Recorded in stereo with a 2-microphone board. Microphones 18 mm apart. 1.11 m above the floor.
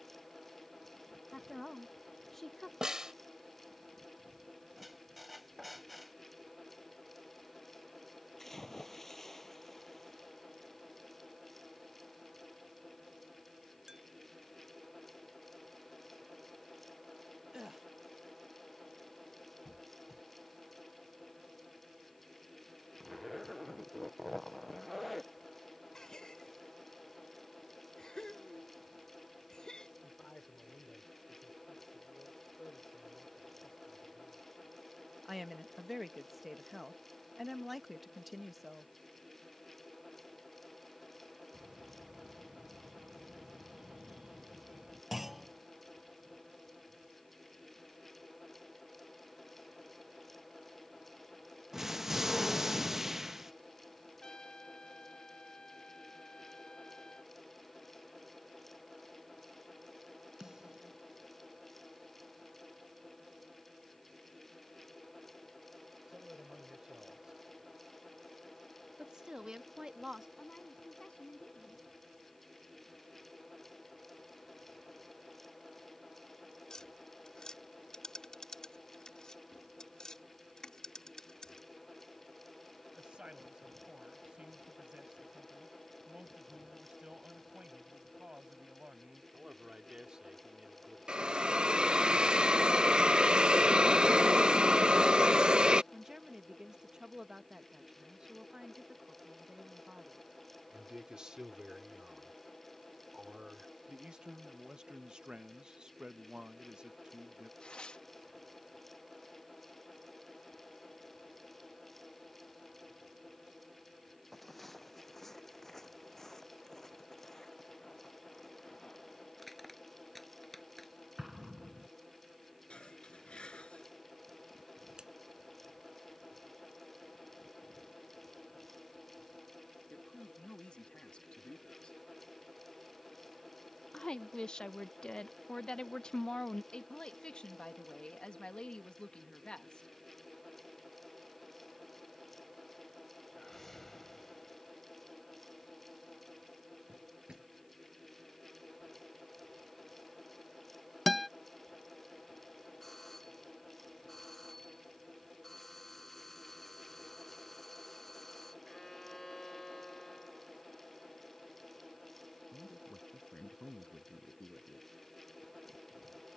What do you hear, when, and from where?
1.3 s a woman speaking: 20° left (ahead or behind)
2.8 s a snare drum: 45° right (ahead or behind)
4.8 s a squeak: centre (ahead or behind)
8.4 s a splash: 20° left (ahead or behind)
13.9 s dishes clattering: 35° right (ahead or behind)
17.5 s a gasp: 40° right (ahead or behind)
19.6 s a squeak: 15° right (ahead or behind)
23.0 s a zipper: 10° left (ahead or behind)
25.9 s a gasp: 35° left (ahead or behind)
30.0 s a man speaking: 45° left (ahead or behind)
35.2 s a woman speaking: 5° right (ahead or behind)
41.5 s a bird: 75° right (ahead or behind)
45.1 s a clunk: 5° right (ahead or behind)
51.7 s an explosion: 25° right (ahead or behind)
54.2 s a trumpet: 60° left (ahead or behind)
60.4 s a snare drum: 45° right (ahead or behind)
66.1 s a man speaking: 35° right (ahead or behind)
69.0 s a woman speaking: 50° right (ahead or behind)
70.4 s a woman speaking: 85° left
76.7 s tapping: 40° left (ahead or behind)
83.0 s a man speaking: 90° right
89.3 s a man speaking: 60° right (ahead or behind)
91.1 s a hiss: 60° right (ahead or behind)
95.9 s a woman speaking: 50° right (ahead or behind)
100.7 s a man speaking: 50° right (ahead or behind)
103.9 s a man speaking: 50° right (ahead or behind)
107.6 s tearing paper: 80° left
114.3 s footsteps: 5° left (ahead or behind); by 119.3 s 30° left (ahead or behind)
119.4 s crushing: 10° left (ahead or behind)
121.2 s an explosion: 20° right (ahead or behind)
122.7 s dishes clattering: 80° left
125.0 s scissors: 60° right (ahead or behind)
129.9 s a man speaking: 70° left (ahead or behind)
133.9 s a woman speaking: 60° left (ahead or behind)
136.7 s a woman speaking: 65° left (ahead or behind)
143.3 s a whoosh: 15° left (ahead or behind)
146.9 s a drawer: 75° right (ahead or behind)
151.1 s a guitar: 5° left (ahead or behind)
152.8 s a doorbell: 15° left (ahead or behind)
158.7 s a violin: 15° left (ahead or behind)
162.5 s a man speaking: 45° left (ahead or behind)